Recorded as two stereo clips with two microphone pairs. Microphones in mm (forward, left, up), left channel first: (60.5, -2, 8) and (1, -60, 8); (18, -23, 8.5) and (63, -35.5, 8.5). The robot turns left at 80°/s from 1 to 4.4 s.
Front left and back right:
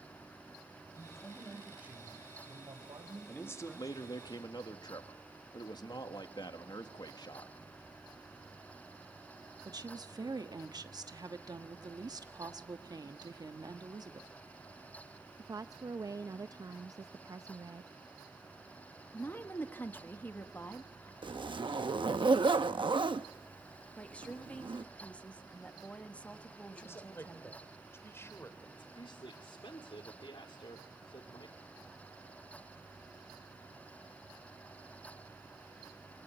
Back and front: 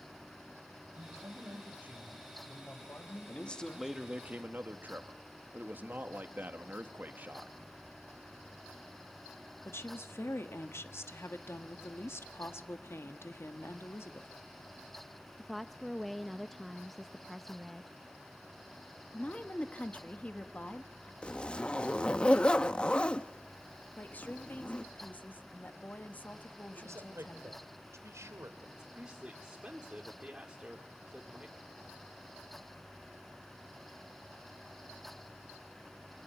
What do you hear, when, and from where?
0.9 s a man speaking: 5° left, 5 m; by 4.3 s 100° left, 5 m
3.3 s a man speaking: 115° left, 1.7 m; by 7.6 s 25° left, 1.7 m
9.7 s a woman speaking: 170° right, 1.2 m
15.4 s a woman speaking: 100° right, 0.5 m
19.1 s a woman speaking: 105° left, 1.3 m
21.2 s a zipper: 125° right, 0.7 m
24.0 s a woman speaking: 115° left, 1.4 m
26.8 s a man speaking: 15° right, 2.5 m
28.8 s a woman speaking: 55° left, 2.5 m